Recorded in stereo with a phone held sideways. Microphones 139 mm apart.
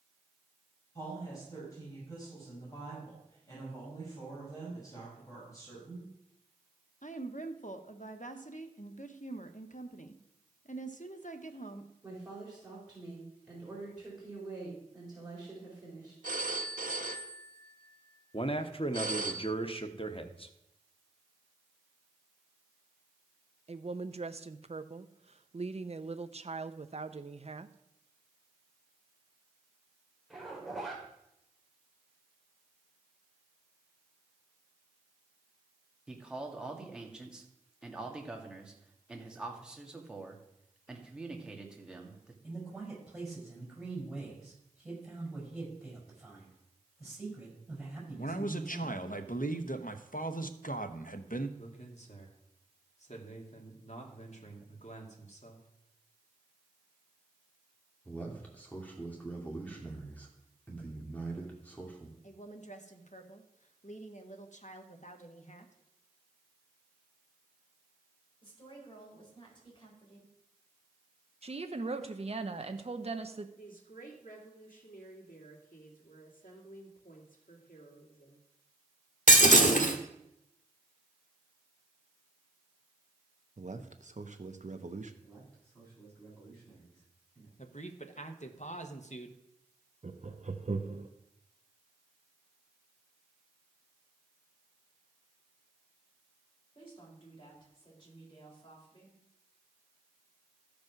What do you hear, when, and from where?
0.9 s a woman speaking: 25° left (ahead or behind), 6 m
7.0 s a woman speaking: 65° left (ahead or behind), 1.1 m
12.0 s a woman speaking: 5° right (ahead or behind), 4.5 m
16.2 s a phone ringing: 85° right, 1.2 m
18.3 s a man speaking: 40° left (ahead or behind), 0.9 m
23.7 s a woman speaking: 50° right (ahead or behind), 0.7 m
30.3 s a zipper: centre (ahead or behind), 3 m
36.1 s a man speaking: 5° right (ahead or behind), 2 m
42.4 s a man speaking: 5° right (ahead or behind), 6.5 m
48.2 s a man speaking: 80° left, 1.0 m
51.6 s a man speaking: 55° left (ahead or behind), 2.5 m
58.0 s a man speaking: 10° left (ahead or behind), 2.5 m
62.2 s a woman speaking: 60° left (ahead or behind), 1.5 m
68.4 s a woman speaking: 35° left (ahead or behind), 5 m
71.4 s a woman speaking: 45° right (ahead or behind), 1.1 m
73.6 s a woman speaking: 85° left, 2.5 m
79.3 s breaking glass: 65° left (ahead or behind), 1.6 m
83.6 s a man speaking: 60° right (ahead or behind), 1.1 m
85.2 s a man speaking: 5° left (ahead or behind), 7.5 m
87.6 s a man speaking: 60° left (ahead or behind), 1.2 m
90.0 s laughter: 55° right (ahead or behind), 0.9 m
96.8 s a woman speaking: 35° left (ahead or behind), 5 m